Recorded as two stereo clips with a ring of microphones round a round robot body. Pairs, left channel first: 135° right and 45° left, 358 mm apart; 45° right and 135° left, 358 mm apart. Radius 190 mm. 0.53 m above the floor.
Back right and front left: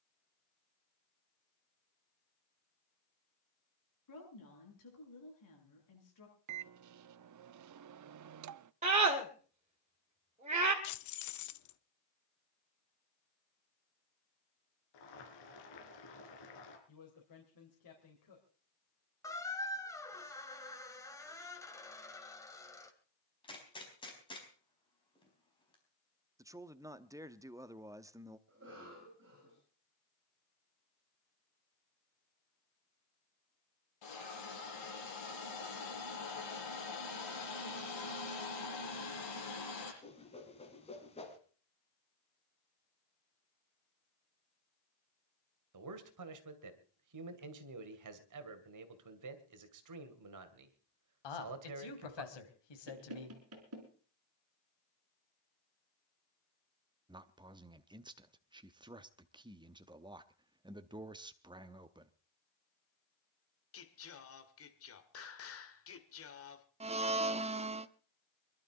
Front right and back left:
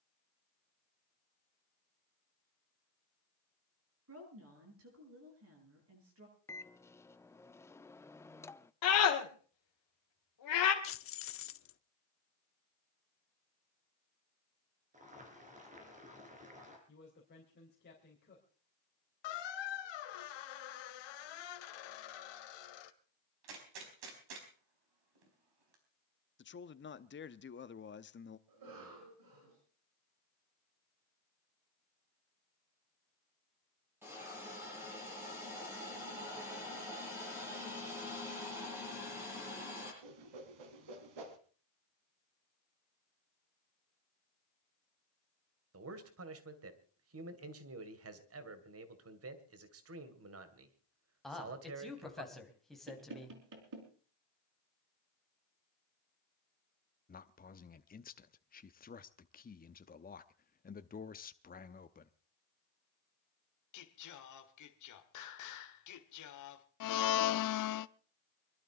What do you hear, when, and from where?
4.1 s a woman speaking: 170° right, 9.5 m
6.5 s a microwave: 35° left, 0.6 m
8.8 s a scream: 25° right, 2.5 m
10.8 s keys jangling: 95° right, 0.9 m
14.9 s boiling: 155° right, 4 m
16.9 s a man speaking: 105° right, 3.5 m
19.2 s a squeak: 55° right, 1.6 m
23.4 s a gunshot: 150° left, 4.5 m
26.4 s a man speaking: 30° right, 0.9 m
28.5 s a cough: 105° left, 7.5 m
34.0 s a hiss: 140° right, 8 m
40.0 s a whoosh: 150° left, 2.5 m
45.7 s a man speaking: 85° left, 2.5 m
51.2 s a man speaking: 135° right, 3 m
52.9 s knocking: 95° left, 4.5 m
57.1 s a man speaking: 15° right, 0.8 m
63.7 s singing: 85° right, 1.5 m
66.8 s a blender: 25° right, 0.6 m